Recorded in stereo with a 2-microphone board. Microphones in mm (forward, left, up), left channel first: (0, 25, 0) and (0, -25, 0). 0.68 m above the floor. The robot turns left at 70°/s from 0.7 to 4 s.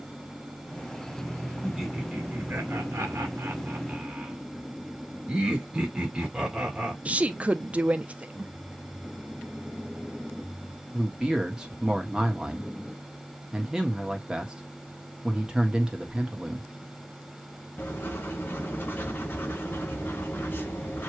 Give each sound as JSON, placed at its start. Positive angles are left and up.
{"t": 1.6, "sound": "laughter", "side_deg": 0, "distance_m": 1.5}
{"t": 7.0, "sound": "a woman speaking", "side_deg": -30, "distance_m": 0.6}
{"t": 10.9, "sound": "a man speaking", "side_deg": -15, "distance_m": 1.3}
{"t": 17.8, "sound": "writing", "side_deg": 45, "distance_m": 1.3}